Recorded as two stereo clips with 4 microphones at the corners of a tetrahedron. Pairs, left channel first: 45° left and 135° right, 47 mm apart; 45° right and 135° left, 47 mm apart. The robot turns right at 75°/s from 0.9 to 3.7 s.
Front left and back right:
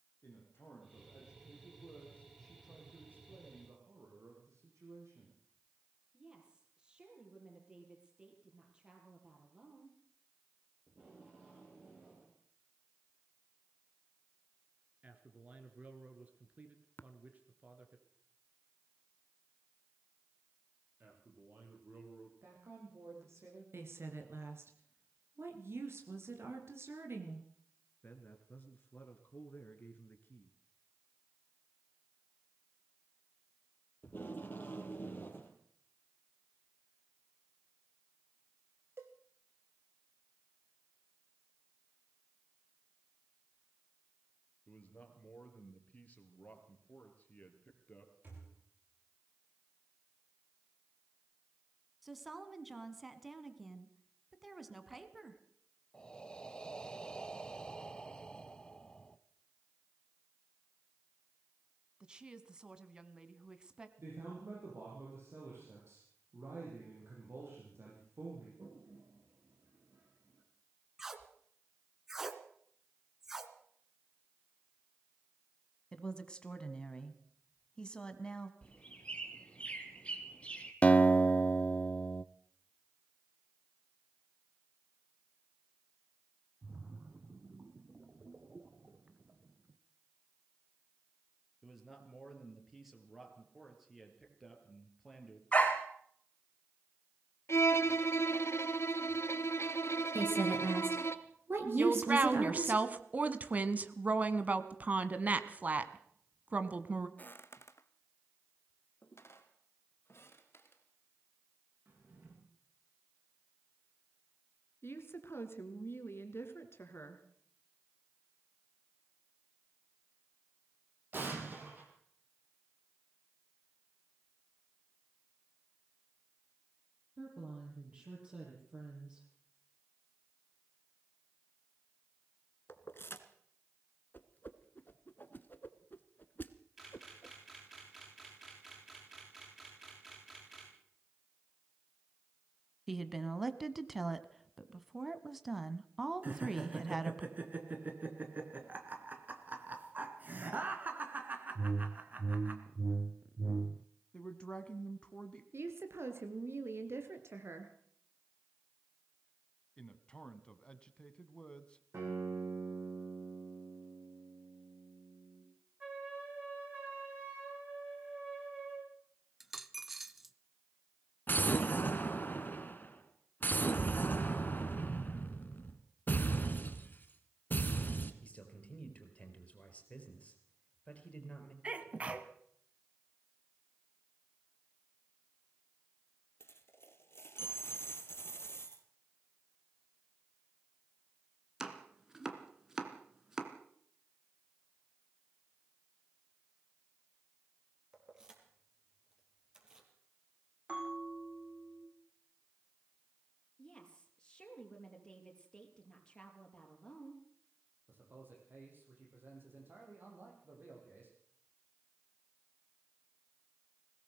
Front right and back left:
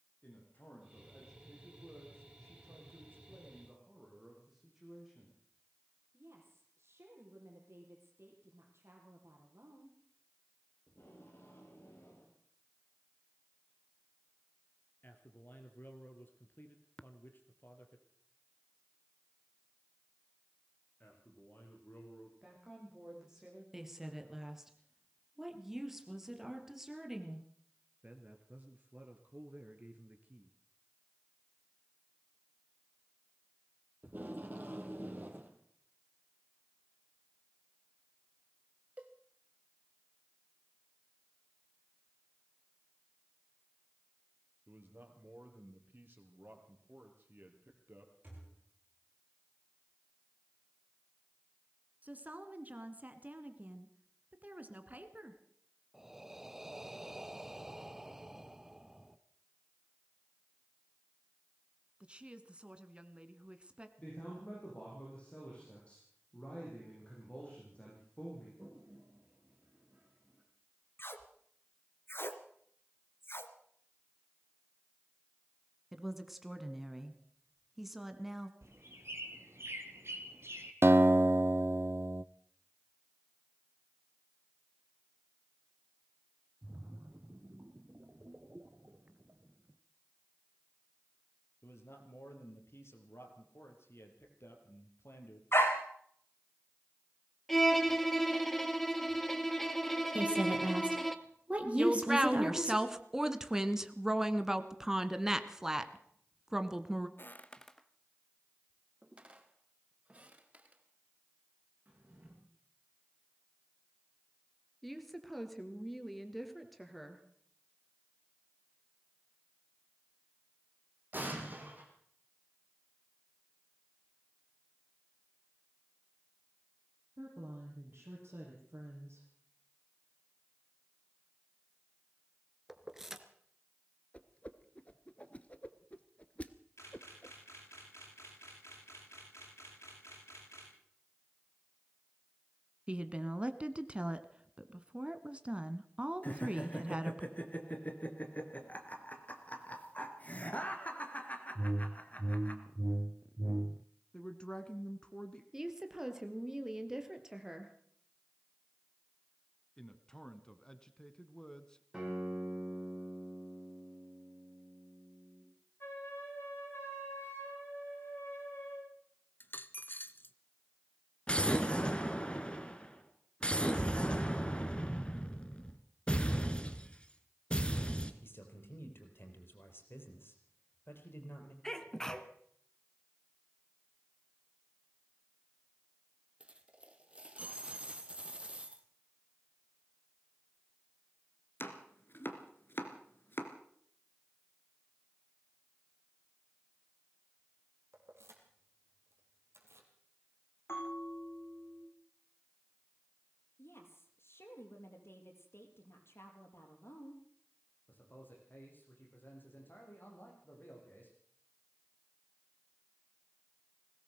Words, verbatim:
In a torrent of agitated words, she tried to explain the horror of the situation. Yes, surely women of David's state did not travel about alone. After the line of railroad was completed, on which the father had... After the line of railroad... Back on board the sailor, they said at last, "What use was it our deserting?" Then that pleasant flood of cold air gave him the key. It was not more than the piece of rotten quartz he had picked up. So Solomon John sat down again, but there was no paper. But she is the sort of young lady who expects... They found him at the bottom of the cellar steps, writhing in convulsions and foaming. It was extraordinary. He saw it now. It was not more than the piece of rotten quartz he had picked up and planned to... He said at last, "What use You'll drown yourself or the twins rowing about the pond in that flat," grumbled Marie. Do you suppose him really indifferent to her? Purblind and short-sighted friends. She had been elected to tell it, but before it was done, all three had had a... They were dragging them toward the... Do you suppose him really indifferent to her? In a torrent of agitated words... He still continued to attend to his wife's business, but he did not make... Yes, surely women of David's state did not travel about alone. The supposed case which he presents is entirely unlike the real case.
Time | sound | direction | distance
0.2 | a man speaking | 10° left | 6.5 m
6.1 | a woman speaking | 155° left | 4.5 m
10.9 | tape being pulled | 75° right | 7.5 m
15.0 | a man speaking | 80° right | 2.5 m
17.0 | tapping | 30° left | 0.6 m
21.0 | a man speaking | 95° right | 5.5 m
22.4 | a woman speaking | 150° right | 9.5 m
23.7 | a woman speaking | 145° right | 3.5 m
28.0 | a man speaking | 90° left | 1.9 m
34.0 | tape being pulled | 90° left | 3 m
39.0 | a cowbell | 170° right | 1.9 m
44.7 | a man speaking | 100° left | 3.5 m
48.2 | a thud | straight behind | 9.5 m
52.0 | a woman speaking | 135° left | 1.8 m
55.9 | breathing | 75° left | 0.9 m
62.0 | a woman speaking | 170° left | 1.5 m
64.0 | a man speaking | 110° right | 7 m
68.6 | a toilet flushing | 155° right | 6 m
71.0 | tape being pulled | 55° right | 1.5 m
75.9 | a woman speaking | 60° left | 1.6 m
78.6 | a bird | 110° left | 1.8 m
80.8 | a guitar | 105° left | 0.8 m
86.6 | a splash | 170° left | 1.4 m
91.6 | a man speaking | 50° right | 4 m
95.5 | a dog barking | 20° right | 3 m
97.5 | a violin | 40° left | 1.1 m
100.2 | a woman speaking | 165° right | 3.5 m
101.8 | a woman speaking | 155° right | 1.2 m
107.2 | footsteps | 10° right | 0.8 m
111.8 | a drawer | 175° right | 9.5 m
114.8 | a woman speaking | 45° left | 2.5 m
121.1 | an explosion | straight behind | 4 m
127.2 | a woman speaking | 170° left | 5.5 m
132.7 | keys jangling | 55° left | 1.6 m
134.1 | a whoosh | 10° left | 1.0 m
136.8 | a camera shutter | 55° right | 9 m
142.9 | a woman speaking | 145° left | 1.1 m
146.2 | laughter | 95° right | 3 m
151.6 | a whoosh | 170° left | 0.6 m
154.1 | a woman speaking | 5° left | 1.3 m
155.5 | a woman speaking | 150° right | 2.5 m
159.8 | a man speaking | 10° left | 1.2 m
161.9 | a guitar | 150° right | 8 m
165.8 | a flute | 75° right | 7.5 m
169.4 | a dropped coin | 50° right | 0.8 m
171.3 | an explosion | 15° left | 1.7 m
178.2 | a man speaking | 15° right | 4.5 m
181.6 | a sneeze | 110° right | 1.6 m
186.4 | a dropped coin | 70° left | 1.8 m
191.6 | chopping | 60° right | 2 m
197.9 | keys jangling | 150° left | 3.5 m
200.7 | a bell | 75° right | 9.5 m
203.6 | a woman speaking | 25° right | 4.5 m
207.9 | a man speaking | 95° right | 7 m